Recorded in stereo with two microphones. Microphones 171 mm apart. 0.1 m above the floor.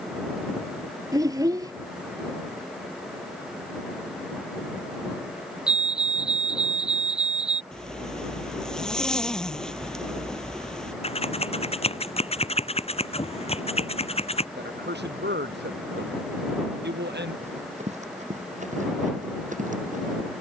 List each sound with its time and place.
1.1 s a child speaking: 20° right (ahead or behind)
5.7 s a fire alarm: 5° right (ahead or behind)
7.7 s a zipper: 5° left (ahead or behind)
11.0 s scissors: 35° left (ahead or behind)
14.6 s a man speaking: 85° right
17.4 s running footsteps: 40° right (ahead or behind); by 20.2 s 50° right (ahead or behind)